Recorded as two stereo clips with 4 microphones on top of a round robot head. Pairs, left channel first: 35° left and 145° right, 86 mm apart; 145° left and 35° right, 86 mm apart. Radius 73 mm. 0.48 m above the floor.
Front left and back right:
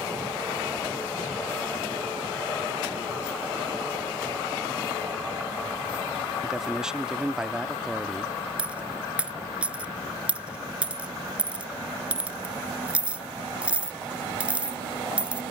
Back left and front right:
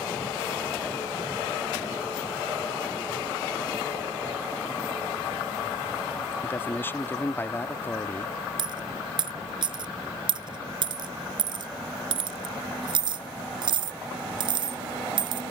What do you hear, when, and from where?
6.4 s a man speaking: 140° left
8.6 s a dropped coin: 70° right